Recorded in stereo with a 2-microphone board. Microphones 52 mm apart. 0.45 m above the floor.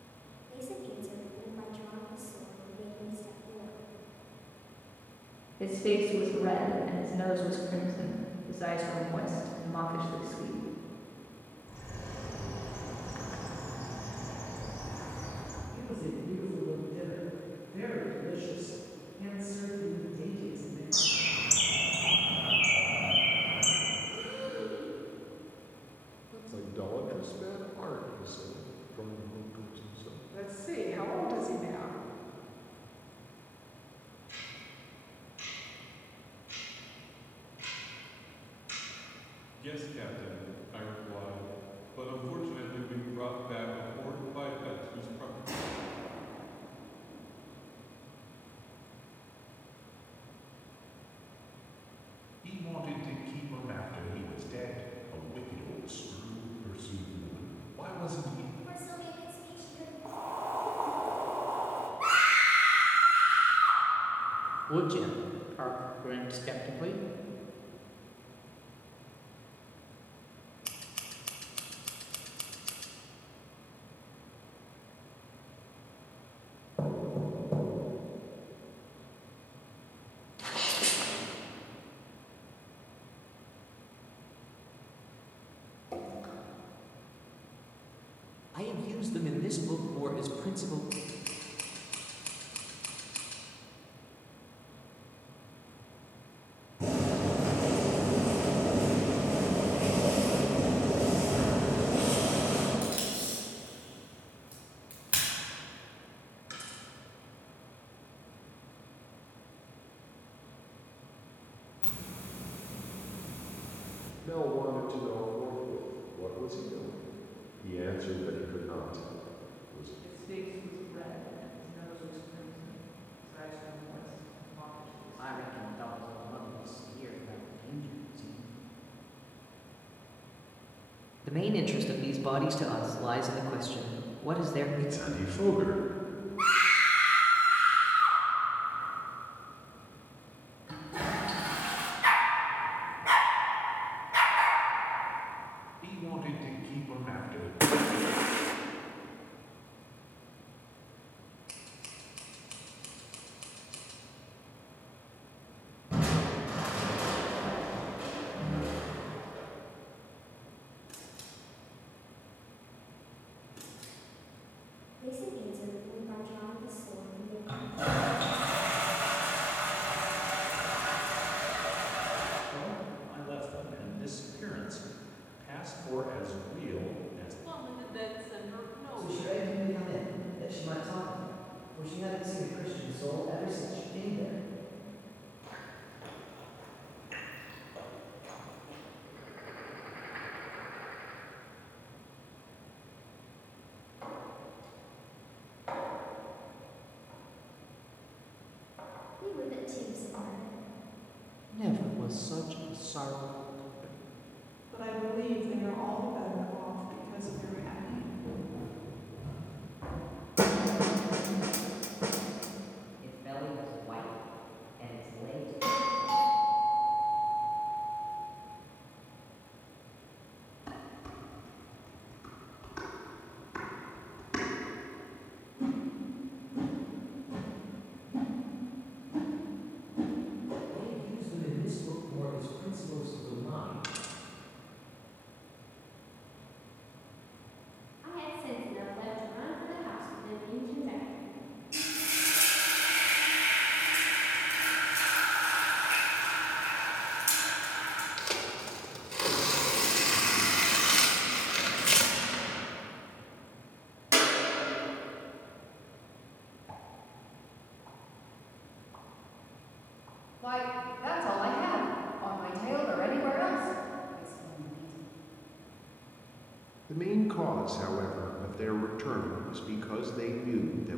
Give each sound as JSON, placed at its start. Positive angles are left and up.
{"t": 0.5, "sound": "a woman speaking", "side_deg": -5, "distance_m": 1.3}
{"t": 5.6, "sound": "a woman speaking", "side_deg": 30, "distance_m": 1.0}
{"t": 11.7, "sound": "a bird", "side_deg": 50, "distance_m": 1.2}
{"t": 15.7, "sound": "a woman speaking", "side_deg": -45, "distance_m": 2.5}
{"t": 20.9, "sound": "a bird", "side_deg": 5, "distance_m": 1.5}
{"t": 24.0, "sound": "breathing", "side_deg": -55, "distance_m": 2.5}
{"t": 26.3, "sound": "a man speaking", "side_deg": 35, "distance_m": 0.8}
{"t": 30.3, "sound": "a woman speaking", "side_deg": 15, "distance_m": 1.2}
{"t": 34.3, "sound": "ticking", "side_deg": -55, "distance_m": 3.0}
{"t": 39.6, "sound": "a man speaking", "side_deg": 5, "distance_m": 1.8}
{"t": 45.5, "sound": "a gunshot", "side_deg": -70, "distance_m": 1.3}
{"t": 52.4, "sound": "a man speaking", "side_deg": 15, "distance_m": 1.7}
{"t": 58.5, "sound": "a woman speaking", "side_deg": 45, "distance_m": 1.6}
{"t": 60.0, "sound": "boiling", "side_deg": -45, "distance_m": 0.6}
{"t": 62.0, "sound": "a scream", "side_deg": -30, "distance_m": 3.0}
{"t": 64.7, "sound": "a man speaking", "side_deg": 20, "distance_m": 0.8}
{"t": 70.7, "sound": "scissors", "side_deg": 20, "distance_m": 0.7}
{"t": 76.8, "sound": "knocking", "side_deg": -5, "distance_m": 1.3}
{"t": 80.4, "sound": "a sneeze", "side_deg": 15, "distance_m": 0.9}
{"t": 85.9, "sound": "dripping", "side_deg": 15, "distance_m": 1.4}
{"t": 88.5, "sound": "a man speaking", "side_deg": 10, "distance_m": 0.9}
{"t": 90.9, "sound": "scissors", "side_deg": 30, "distance_m": 1.1}
{"t": 96.8, "sound": "boiling", "side_deg": -70, "distance_m": 3.0}
{"t": 102.8, "sound": "tape being pulled", "side_deg": -30, "distance_m": 2.0}
{"t": 106.5, "sound": "a dropped coin", "side_deg": -70, "distance_m": 1.6}
{"t": 111.8, "sound": "a hiss", "side_deg": 40, "distance_m": 0.8}
{"t": 114.2, "sound": "a man speaking", "side_deg": 35, "distance_m": 0.9}
{"t": 120.0, "sound": "a woman speaking", "side_deg": -40, "distance_m": 3.0}
{"t": 125.2, "sound": "a man speaking", "side_deg": 20, "distance_m": 1.0}
{"t": 131.2, "sound": "a man speaking", "side_deg": -10, "distance_m": 0.7}
{"t": 134.8, "sound": "a man speaking", "side_deg": 10, "distance_m": 0.9}
{"t": 136.4, "sound": "a scream", "side_deg": 25, "distance_m": 1.0}
{"t": 140.7, "sound": "a toilet flushing", "side_deg": -35, "distance_m": 1.1}
{"t": 142.0, "sound": "a dog barking", "side_deg": -65, "distance_m": 3.0}
{"t": 145.8, "sound": "a man speaking", "side_deg": 35, "distance_m": 1.1}
{"t": 147.6, "sound": "a splash", "side_deg": -45, "distance_m": 0.5}
{"t": 151.5, "sound": "scissors", "side_deg": -15, "distance_m": 1.4}
{"t": 155.9, "sound": "crushing", "side_deg": -25, "distance_m": 1.7}
{"t": 160.9, "sound": "a camera shutter", "side_deg": -15, "distance_m": 2.0}
{"t": 165.0, "sound": "a woman speaking", "side_deg": -65, "distance_m": 2.5}
{"t": 167.5, "sound": "a toilet flushing", "side_deg": -45, "distance_m": 1.0}
{"t": 172.5, "sound": "a man speaking", "side_deg": 0, "distance_m": 1.5}
{"t": 177.4, "sound": "a woman speaking", "side_deg": -30, "distance_m": 1.0}
{"t": 179.0, "sound": "a man speaking", "side_deg": -30, "distance_m": 1.4}
{"t": 185.4, "sound": "chewing", "side_deg": -45, "distance_m": 2.0}
{"t": 189.0, "sound": "writing", "side_deg": -40, "distance_m": 1.5}
{"t": 194.0, "sound": "a clink", "side_deg": -10, "distance_m": 1.9}
{"t": 199.2, "sound": "a woman speaking", "side_deg": 20, "distance_m": 0.9}
{"t": 201.5, "sound": "a woman speaking", "side_deg": -20, "distance_m": 0.8}
{"t": 204.7, "sound": "a woman speaking", "side_deg": -40, "distance_m": 1.5}
{"t": 207.3, "sound": "footsteps", "side_deg": -60, "distance_m": 2.5}
{"t": 210.4, "sound": "a snare drum", "side_deg": -50, "distance_m": 0.5}
{"t": 213.0, "sound": "a man speaking", "side_deg": -15, "distance_m": 1.8}
{"t": 215.6, "sound": "a doorbell", "side_deg": -45, "distance_m": 2.0}
{"t": 220.7, "sound": "dishes clattering", "side_deg": 20, "distance_m": 1.8}
{"t": 225.6, "sound": "a whoosh", "side_deg": -70, "distance_m": 3.0}
{"t": 230.7, "sound": "a man speaking", "side_deg": -55, "distance_m": 1.6}
{"t": 233.8, "sound": "a dropped coin", "side_deg": 15, "distance_m": 0.8}
{"t": 238.0, "sound": "a woman speaking", "side_deg": -70, "distance_m": 3.0}
{"t": 241.7, "sound": "frying", "side_deg": -65, "distance_m": 2.5}
{"t": 248.2, "sound": "tearing paper", "side_deg": 15, "distance_m": 0.8}
{"t": 254.1, "sound": "a clap", "side_deg": -75, "distance_m": 2.5}
{"t": 256.7, "sound": "a pop", "side_deg": -20, "distance_m": 1.2}
{"t": 260.4, "sound": "a woman speaking", "side_deg": 45, "distance_m": 1.9}
{"t": 266.9, "sound": "a man speaking", "side_deg": 15, "distance_m": 0.7}